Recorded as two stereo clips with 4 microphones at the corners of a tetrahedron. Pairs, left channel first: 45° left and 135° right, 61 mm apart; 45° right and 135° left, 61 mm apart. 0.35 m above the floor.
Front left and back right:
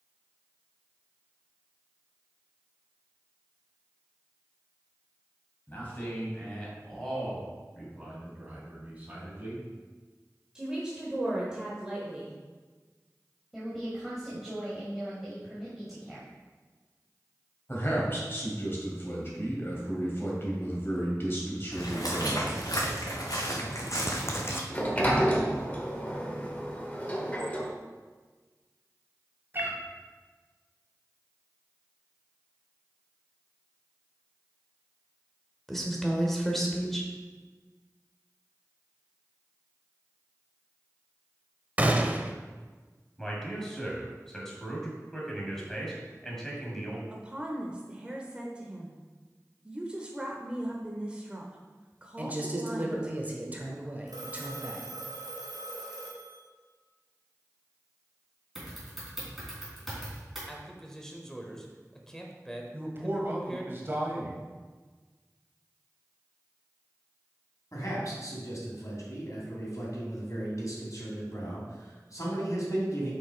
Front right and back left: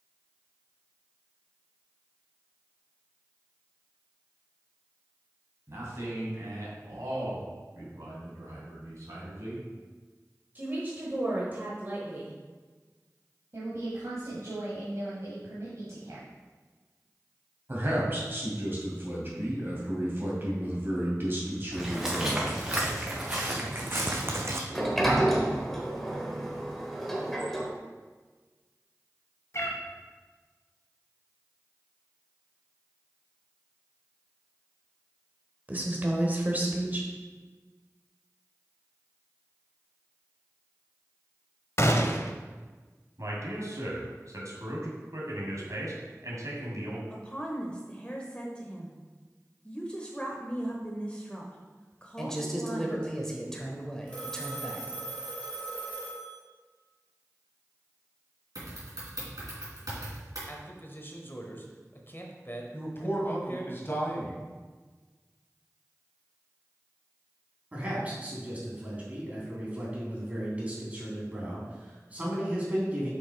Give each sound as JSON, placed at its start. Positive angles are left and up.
{"t": 5.7, "sound": "a man speaking", "azimuth_deg": 100, "distance_m": 3.0}
{"t": 10.6, "sound": "a woman speaking", "azimuth_deg": 155, "distance_m": 1.4}
{"t": 13.5, "sound": "a woman speaking", "azimuth_deg": 140, "distance_m": 1.7}
{"t": 17.7, "sound": "a man speaking", "azimuth_deg": 90, "distance_m": 2.0}
{"t": 21.7, "sound": "footsteps", "azimuth_deg": 55, "distance_m": 2.0}
{"t": 24.7, "sound": "a sliding door", "azimuth_deg": 30, "distance_m": 1.2}
{"t": 29.5, "sound": "a cat meowing", "azimuth_deg": -80, "distance_m": 1.1}
{"t": 35.7, "sound": "a woman speaking", "azimuth_deg": 130, "distance_m": 1.1}
{"t": 41.8, "sound": "a gunshot", "azimuth_deg": -70, "distance_m": 0.6}
{"t": 43.2, "sound": "a man speaking", "azimuth_deg": 130, "distance_m": 2.0}
{"t": 47.1, "sound": "a woman speaking", "azimuth_deg": -85, "distance_m": 0.9}
{"t": 52.2, "sound": "a man speaking", "azimuth_deg": -115, "distance_m": 1.1}
{"t": 54.1, "sound": "a phone ringing", "azimuth_deg": -125, "distance_m": 3.5}
{"t": 58.5, "sound": "typing on a keyboard", "azimuth_deg": 135, "distance_m": 3.5}
{"t": 60.5, "sound": "a man speaking", "azimuth_deg": -35, "distance_m": 1.0}
{"t": 62.7, "sound": "a man speaking", "azimuth_deg": -90, "distance_m": 1.7}
{"t": 67.7, "sound": "a man speaking", "azimuth_deg": 70, "distance_m": 2.5}